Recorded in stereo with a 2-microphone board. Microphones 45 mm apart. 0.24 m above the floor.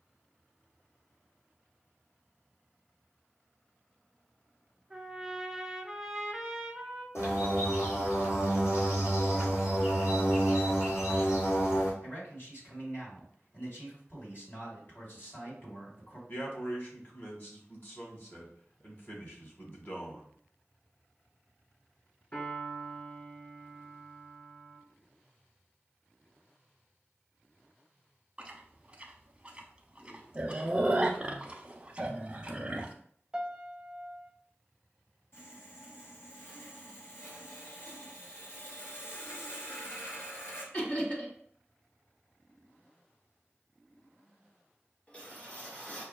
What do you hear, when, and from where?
4.9 s a trumpet: 5° right (ahead or behind), 0.7 m
7.2 s a bird: 70° left (ahead or behind), 1.8 m
12.0 s a man speaking: 50° left (ahead or behind), 2 m
16.3 s a man speaking: 45° left (ahead or behind), 1.6 m
22.3 s a piano: 30° left (ahead or behind), 1.9 m
28.4 s chewing: 25° right (ahead or behind), 0.5 m
33.3 s a piano: 20° right (ahead or behind), 0.6 m
35.3 s sawing: 75° left (ahead or behind), 1.8 m
40.7 s laughter: 35° left (ahead or behind), 1.4 m
45.1 s a whoosh: 25° left (ahead or behind), 1.1 m